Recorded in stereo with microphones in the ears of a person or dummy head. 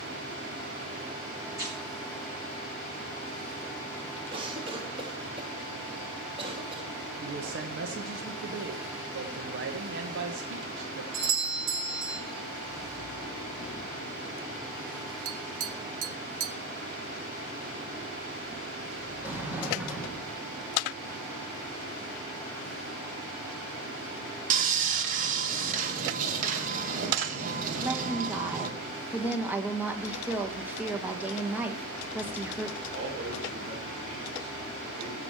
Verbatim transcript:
You will send messages with the baby, both in writing and by speech. Let him die, for then I will not be filled with fear by day and night, lest he hurt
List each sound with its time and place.
1.5 s tearing paper: 20° right (ahead or behind), 8.5 m
4.3 s a cough: 25° right (ahead or behind), 3 m
7.2 s a man speaking: 65° right (ahead or behind), 1.4 m
11.1 s a doorbell: 80° right, 4.5 m
15.2 s tapping: 65° right (ahead or behind), 0.7 m
19.2 s a sliding door: 10° right (ahead or behind), 1.7 m
24.5 s sawing: 50° right (ahead or behind), 2.5 m
27.8 s a woman speaking: 10° right (ahead or behind), 1.8 m
32.9 s a man speaking: 40° right (ahead or behind), 4.5 m